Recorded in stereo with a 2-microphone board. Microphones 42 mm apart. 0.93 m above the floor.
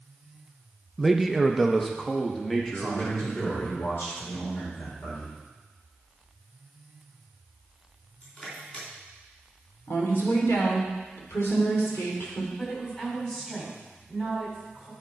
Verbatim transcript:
Lady Arabella's cold nature meant to the door. He watched the owner of that buggy. On his way down, the prisoner escaped from... But it was out of strength, not its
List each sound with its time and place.
1.0 s a man speaking: 5° right (ahead or behind), 0.6 m; by 3.7 s 5° left (ahead or behind), 2.0 m
2.7 s a man speaking: 55° left (ahead or behind), 3.5 m
8.2 s crushing: 30° left (ahead or behind), 3.5 m
9.9 s a woman speaking: 70° left (ahead or behind), 2 m
12.5 s a woman speaking: 15° left (ahead or behind), 4 m